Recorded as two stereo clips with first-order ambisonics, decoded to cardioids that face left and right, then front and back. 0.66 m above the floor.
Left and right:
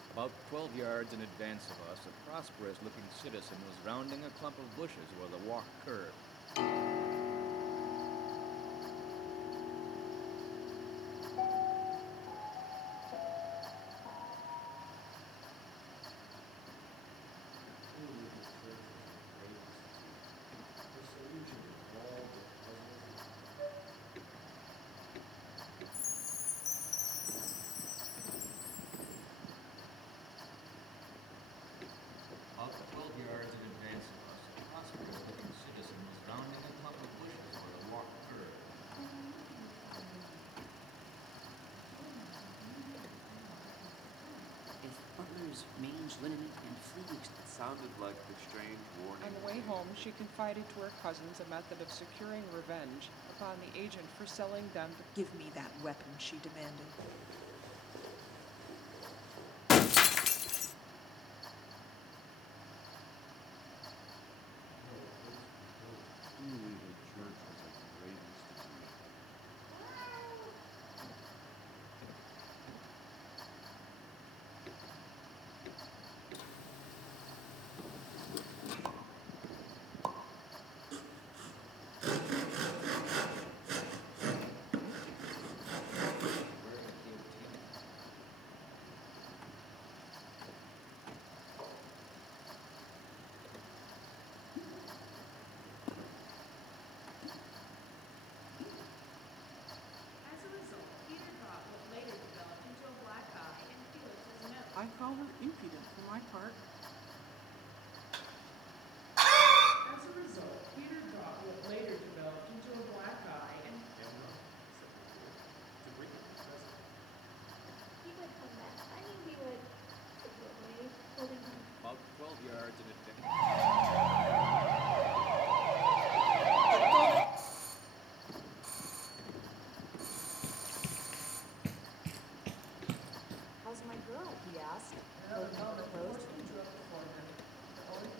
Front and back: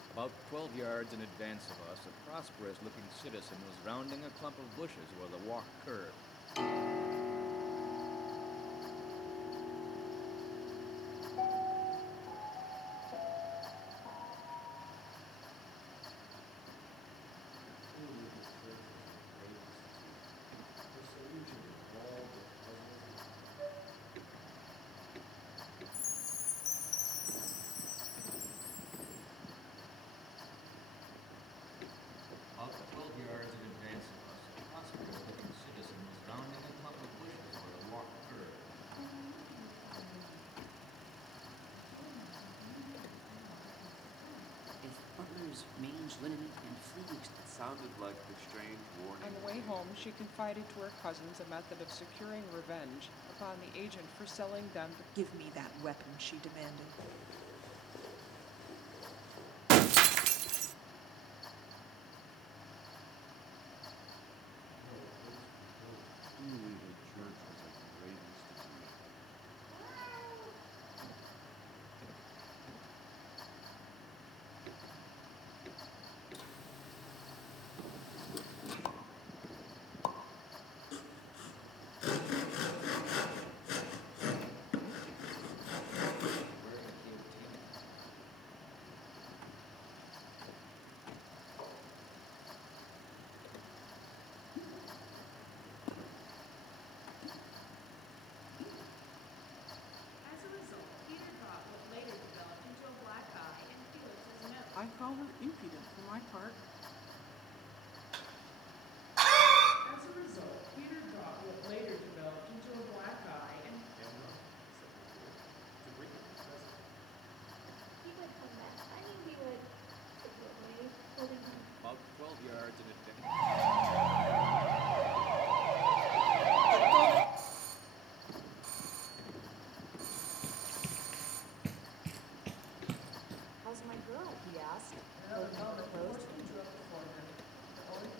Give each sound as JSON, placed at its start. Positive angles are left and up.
{"t": 0.1, "sound": "a man speaking", "azimuth_deg": -75, "distance_m": 0.6}
{"t": 6.5, "sound": "a piano", "azimuth_deg": 80, "distance_m": 3.5}
{"t": 11.4, "sound": "a piano", "azimuth_deg": 50, "distance_m": 5.5}
{"t": 17.9, "sound": "a man speaking", "azimuth_deg": -55, "distance_m": 10.0}
{"t": 23.6, "sound": "a flute", "azimuth_deg": -100, "distance_m": 4.5}
{"t": 25.9, "sound": "a chime", "azimuth_deg": 35, "distance_m": 7.5}
{"t": 32.5, "sound": "a man speaking", "azimuth_deg": -100, "distance_m": 4.5}
{"t": 39.0, "sound": "a woman speaking", "azimuth_deg": -35, "distance_m": 5.0}
{"t": 44.8, "sound": "a man speaking", "azimuth_deg": -130, "distance_m": 1.6}
{"t": 47.4, "sound": "a man speaking", "azimuth_deg": -115, "distance_m": 1.6}
{"t": 49.2, "sound": "a woman speaking", "azimuth_deg": -65, "distance_m": 0.7}
{"t": 55.1, "sound": "a woman speaking", "azimuth_deg": 175, "distance_m": 1.0}
{"t": 57.0, "sound": "running footsteps", "azimuth_deg": -50, "distance_m": 8.5}
{"t": 59.7, "sound": "breaking glass", "azimuth_deg": 150, "distance_m": 0.5}
{"t": 64.7, "sound": "a man speaking", "azimuth_deg": 35, "distance_m": 6.5}
{"t": 66.4, "sound": "a man speaking", "azimuth_deg": -175, "distance_m": 1.0}
{"t": 69.7, "sound": "a cat meowing", "azimuth_deg": -105, "distance_m": 7.5}
{"t": 76.3, "sound": "a zipper", "azimuth_deg": 70, "distance_m": 4.0}
{"t": 78.8, "sound": "a pop", "azimuth_deg": -20, "distance_m": 1.4}
{"t": 80.9, "sound": "sawing", "azimuth_deg": -40, "distance_m": 4.0}
{"t": 86.6, "sound": "a man speaking", "azimuth_deg": 0, "distance_m": 5.0}
{"t": 91.6, "sound": "tapping", "azimuth_deg": -5, "distance_m": 5.0}
{"t": 94.5, "sound": "a pop", "azimuth_deg": 35, "distance_m": 9.0}
{"t": 100.2, "sound": "a woman speaking", "azimuth_deg": 5, "distance_m": 5.5}
{"t": 104.8, "sound": "a woman speaking", "azimuth_deg": -60, "distance_m": 1.2}
{"t": 108.1, "sound": "a cough", "azimuth_deg": -125, "distance_m": 4.0}
{"t": 109.8, "sound": "a woman speaking", "azimuth_deg": -55, "distance_m": 9.0}
{"t": 114.0, "sound": "a man speaking", "azimuth_deg": -95, "distance_m": 8.5}
{"t": 118.0, "sound": "a woman speaking", "azimuth_deg": -170, "distance_m": 2.0}
{"t": 121.8, "sound": "a man speaking", "azimuth_deg": 170, "distance_m": 1.6}
{"t": 123.2, "sound": "a siren", "azimuth_deg": -120, "distance_m": 5.0}
{"t": 127.4, "sound": "a doorbell", "azimuth_deg": -165, "distance_m": 4.5}
{"t": 130.4, "sound": "running footsteps", "azimuth_deg": 80, "distance_m": 1.0}
{"t": 133.6, "sound": "a woman speaking", "azimuth_deg": -175, "distance_m": 2.0}
{"t": 135.2, "sound": "a woman speaking", "azimuth_deg": -45, "distance_m": 5.0}